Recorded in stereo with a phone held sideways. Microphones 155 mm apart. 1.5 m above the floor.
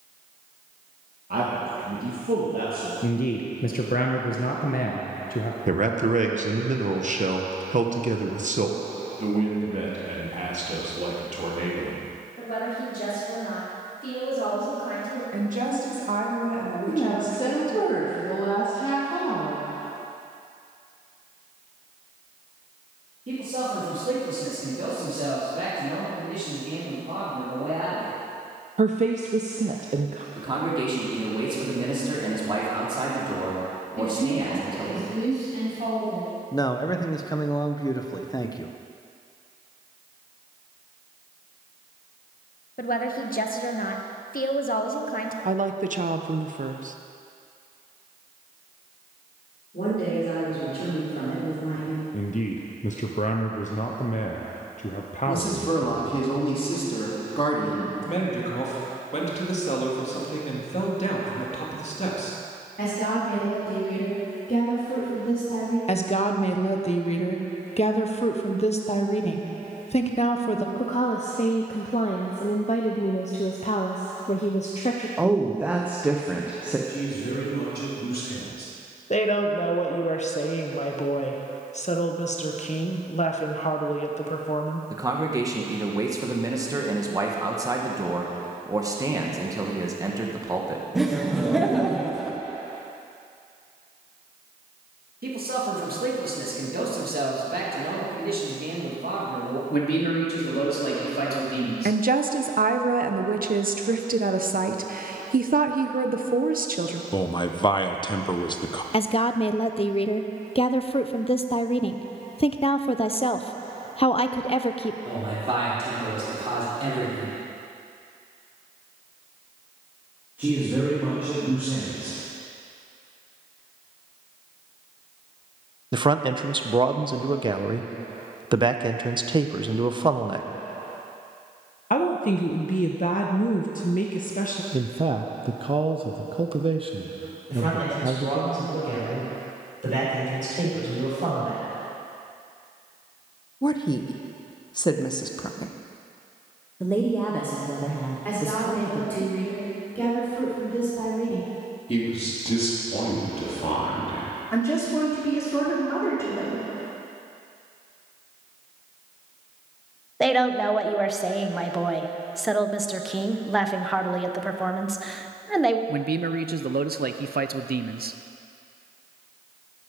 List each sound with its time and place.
1.3 s a man speaking: 70° right (ahead or behind), 1.7 m
3.0 s a man speaking: 65° left (ahead or behind), 0.8 m
5.7 s a man speaking: 55° right (ahead or behind), 1.0 m
9.2 s a man speaking: 50° right (ahead or behind), 2.5 m
12.4 s a woman speaking: 65° left (ahead or behind), 4 m
15.3 s a woman speaking: 55° right (ahead or behind), 2 m
16.9 s a woman speaking: 35° left (ahead or behind), 1.7 m
23.3 s a man speaking: 55° right (ahead or behind), 3 m
28.8 s a woman speaking: 50° right (ahead or behind), 0.5 m
30.4 s a man speaking: 30° right (ahead or behind), 3 m
34.0 s a woman speaking: 50° right (ahead or behind), 5.5 m
36.5 s a man speaking: 25° left (ahead or behind), 0.8 m
42.8 s a woman speaking: 65° left (ahead or behind), 1.0 m
45.5 s a woman speaking: 55° right (ahead or behind), 0.7 m
49.7 s a woman speaking: 80° left, 3.5 m
52.1 s a man speaking: 50° left (ahead or behind), 0.7 m
55.3 s a man speaking: 35° left (ahead or behind), 2.5 m
58.0 s a man speaking: 45° left (ahead or behind), 2 m
62.8 s a woman speaking: 75° left (ahead or behind), 3.5 m
65.9 s a woman speaking: 45° left (ahead or behind), 1.0 m
70.8 s a woman speaking: 45° left (ahead or behind), 0.7 m
75.2 s a woman speaking: 10° right (ahead or behind), 0.8 m
76.9 s a man speaking: 80° left, 3 m
79.1 s a woman speaking: 50° left (ahead or behind), 1.0 m
84.9 s a man speaking: 20° right (ahead or behind), 1.4 m
91.0 s laughter: centre (ahead or behind), 1.1 m
95.2 s a man speaking: 75° right (ahead or behind), 2.5 m
99.7 s a man speaking: 85° left, 3 m
101.8 s a woman speaking: 65° right (ahead or behind), 0.8 m
107.1 s a man speaking: 30° left (ahead or behind), 0.7 m
108.9 s a woman speaking: 40° left (ahead or behind), 0.5 m
115.0 s a man speaking: 35° right (ahead or behind), 4.5 m
120.4 s a man speaking: 10° right (ahead or behind), 2.5 m
125.9 s a man speaking: 30° right (ahead or behind), 0.6 m
131.9 s a woman speaking: 60° left (ahead or behind), 0.7 m
134.7 s a man speaking: 35° right (ahead or behind), 0.6 m
137.5 s a man speaking: 55° right (ahead or behind), 5 m
143.6 s a woman speaking: 30° left (ahead or behind), 0.7 m
146.8 s a woman speaking: 10° left (ahead or behind), 1.1 m
148.2 s a woman speaking: 15° left (ahead or behind), 4 m
151.9 s a man speaking: 40° left (ahead or behind), 3 m
154.5 s a woman speaking: 20° left (ahead or behind), 3 m
160.2 s a woman speaking: centre (ahead or behind), 0.7 m
165.9 s a man speaking: 80° right, 0.5 m